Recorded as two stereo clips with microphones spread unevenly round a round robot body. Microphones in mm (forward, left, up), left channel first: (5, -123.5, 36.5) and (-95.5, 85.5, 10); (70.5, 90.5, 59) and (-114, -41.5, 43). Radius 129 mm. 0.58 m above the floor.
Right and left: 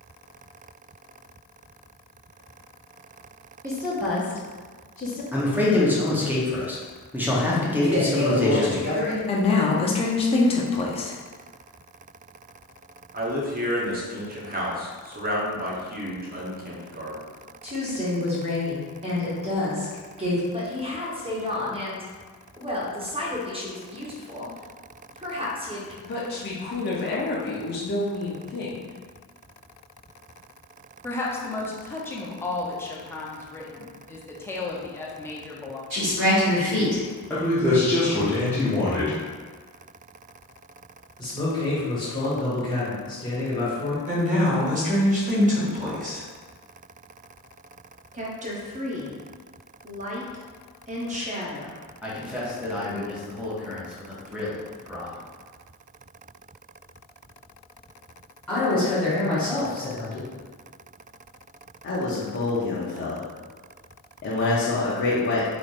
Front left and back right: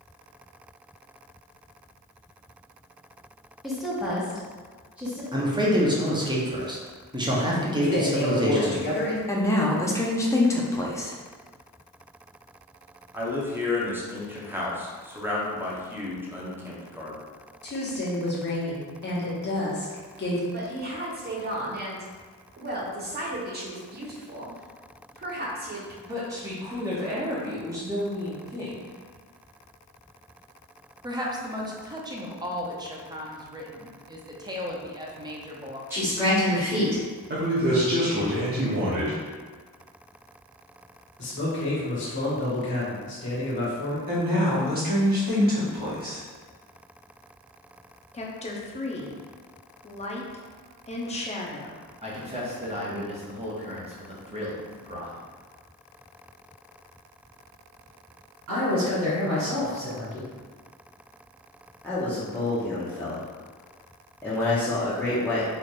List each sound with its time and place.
3.6 s a woman speaking: 135° left, 1.0 m; by 5.2 s 75° right, 1.0 m
5.3 s a man speaking: 175° left, 0.8 m
7.8 s a man speaking: 75° left, 1.4 m
9.3 s a woman speaking: 30° right, 0.6 m
13.1 s a man speaking: 140° left, 0.9 m
17.6 s a woman speaking: 65° left, 1.4 m
20.5 s a woman speaking: 175° left, 1.2 m
26.0 s a woman speaking: 85° right, 0.7 m
31.0 s a woman speaking: 145° right, 0.6 m
35.9 s a woman speaking: 135° left, 1.8 m
37.3 s a man speaking: 150° right, 0.9 m
41.2 s a man speaking: 10° left, 1.5 m
44.1 s a woman speaking: 170° left, 1.9 m
48.1 s a woman speaking: 90° left, 0.7 m
52.0 s a man speaking: 170° right, 1.3 m
58.5 s a man speaking: 150° right, 1.9 m
61.8 s a man speaking: 45° right, 0.7 m